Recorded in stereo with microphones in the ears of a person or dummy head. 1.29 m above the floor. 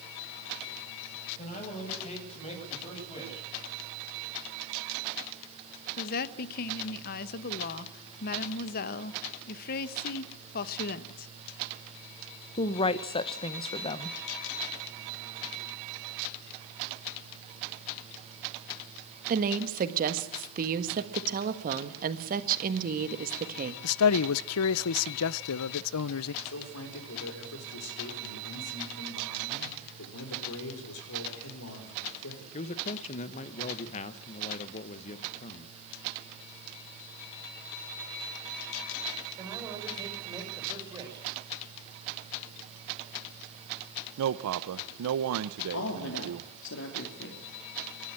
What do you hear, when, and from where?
1.4 s a man speaking: 40° left (ahead or behind), 8.5 m; by 3.5 s 30° left (ahead or behind), 9 m
6.0 s a woman speaking: 50° left (ahead or behind), 1.1 m
12.6 s a woman speaking: 30° left (ahead or behind), 1.0 m
19.3 s a woman speaking: 40° right (ahead or behind), 1.6 m
23.8 s a man speaking: 75° left (ahead or behind), 0.5 m
26.4 s a man speaking: 75° left (ahead or behind), 5 m
32.5 s a man speaking: 35° left (ahead or behind), 1.2 m
39.4 s a man speaking: 20° right (ahead or behind), 5 m
44.2 s a man speaking: 80° right, 0.8 m
45.7 s a woman speaking: 70° left (ahead or behind), 3 m